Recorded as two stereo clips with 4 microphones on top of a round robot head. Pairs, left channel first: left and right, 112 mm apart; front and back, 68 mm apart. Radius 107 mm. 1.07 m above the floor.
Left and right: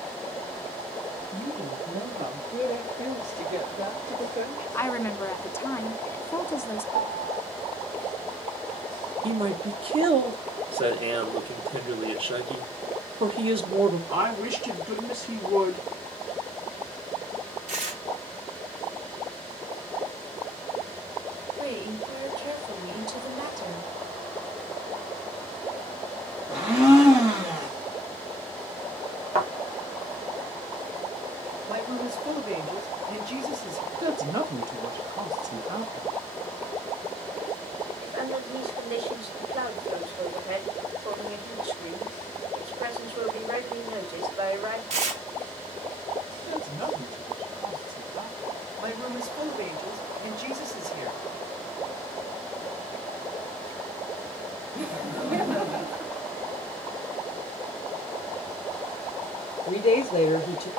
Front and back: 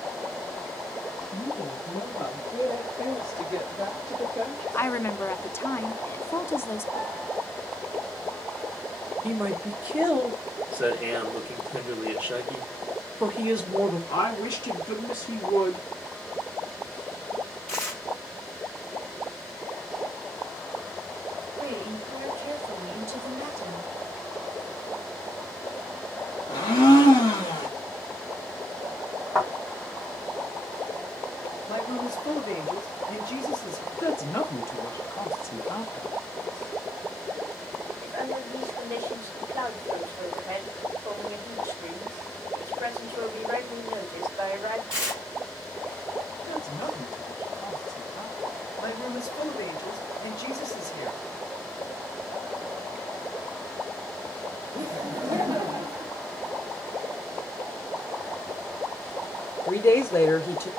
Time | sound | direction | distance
1.3 | a woman speaking | 30° right | 1.6 m
4.7 | a woman speaking | 30° left | 0.5 m
6.9 | a piano | 60° right | 0.6 m
9.2 | a man speaking | 115° right | 1.1 m
14.1 | a woman speaking | 25° right | 1.9 m
17.7 | tearing paper | 105° right | 3 m
21.6 | a woman speaking | 140° right | 1.2 m
26.5 | a blender | 15° right | 1.4 m
29.4 | a thud | 90° right | 1.8 m
31.7 | a man speaking | 35° right | 1.7 m
33.9 | a woman speaking | 45° right | 0.6 m
38.0 | a woman speaking | 115° right | 3 m
44.9 | tearing paper | 110° right | 1.5 m
46.4 | a woman speaking | 35° right | 1.5 m
48.8 | a man speaking | 30° right | 1.3 m
54.8 | laughter | 165° right | 1.2 m
59.7 | a woman speaking | 55° left | 0.5 m